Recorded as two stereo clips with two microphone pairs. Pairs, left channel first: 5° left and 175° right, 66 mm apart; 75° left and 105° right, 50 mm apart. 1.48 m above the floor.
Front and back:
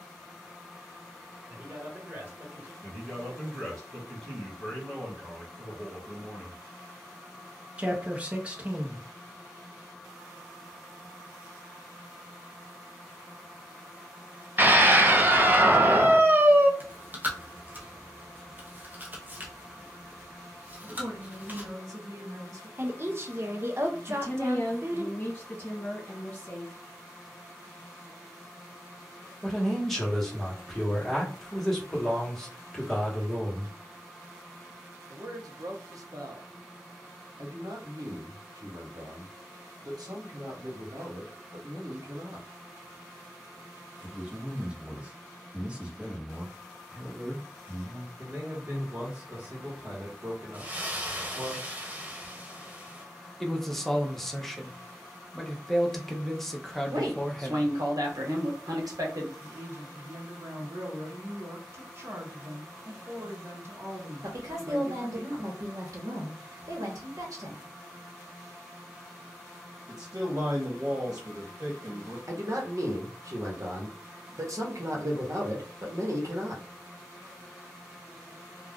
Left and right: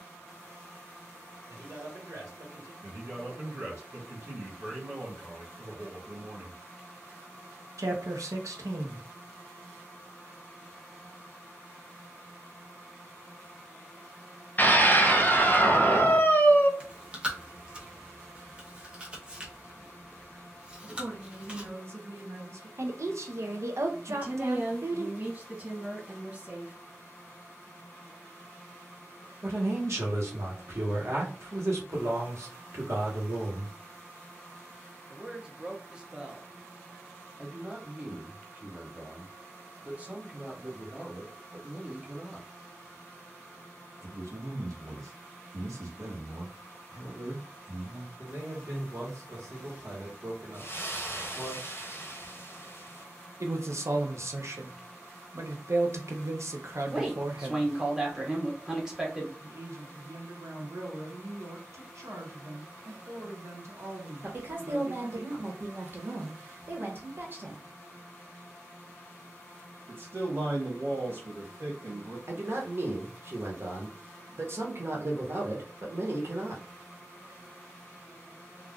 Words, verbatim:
And he got up and dressed, but continued. And he got up and dressed, but continued very melancholy for the whole of the morning. Chapter sixteen. And each year the oak dropped down food. You reached the timber and were safe. But an angel is not pure act, for this belongs to God alone. The words broke the spell. I do not mean, she went on, that some cannot live without it, but many cannot. It was a woman's voice, and Missus Bennett, however, the may have been once a single planet broken up. Or it was a solemn assertion, but it failed to convince the crowd Wait, beforehand. Swain called after him with unexpected. The Underground Railroad in New York took charge of them and forwarded them to Albany. But because the old man did not want to be left alone, they went and fetched him. It still lined the walls with a thick and wood. I do not mean, she went on, that some cannot live without it, but many cannot.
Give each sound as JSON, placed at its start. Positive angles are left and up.
{"t": 1.5, "sound": "a man speaking", "azimuth_deg": -120, "distance_m": 1.4}
{"t": 2.8, "sound": "a man speaking", "azimuth_deg": -80, "distance_m": 1.4}
{"t": 7.8, "sound": "a man speaking", "azimuth_deg": -105, "distance_m": 0.9}
{"t": 14.6, "sound": "a scream", "azimuth_deg": 125, "distance_m": 0.7}
{"t": 16.8, "sound": "chewing", "azimuth_deg": -150, "distance_m": 0.7}
{"t": 20.8, "sound": "a woman speaking", "azimuth_deg": -145, "distance_m": 1.2}
{"t": 22.8, "sound": "a woman speaking", "azimuth_deg": -125, "distance_m": 0.6}
{"t": 24.1, "sound": "a woman speaking", "azimuth_deg": -55, "distance_m": 1.5}
{"t": 29.4, "sound": "a man speaking", "azimuth_deg": -80, "distance_m": 1.2}
{"t": 35.1, "sound": "a man speaking", "azimuth_deg": -175, "distance_m": 0.6}
{"t": 37.4, "sound": "a man speaking", "azimuth_deg": -170, "distance_m": 1.0}
{"t": 44.0, "sound": "a man speaking", "azimuth_deg": -105, "distance_m": 0.9}
{"t": 48.2, "sound": "a man speaking", "azimuth_deg": -120, "distance_m": 1.2}
{"t": 50.5, "sound": "a splash", "azimuth_deg": 115, "distance_m": 0.6}
{"t": 53.4, "sound": "a man speaking", "azimuth_deg": -80, "distance_m": 0.7}
{"t": 56.9, "sound": "a man speaking", "azimuth_deg": 180, "distance_m": 1.1}
{"t": 59.4, "sound": "a woman speaking", "azimuth_deg": -125, "distance_m": 1.0}
{"t": 64.2, "sound": "a woman speaking", "azimuth_deg": -150, "distance_m": 1.1}
{"t": 69.9, "sound": "a man speaking", "azimuth_deg": -150, "distance_m": 1.2}
{"t": 72.3, "sound": "a man speaking", "azimuth_deg": -140, "distance_m": 1.0}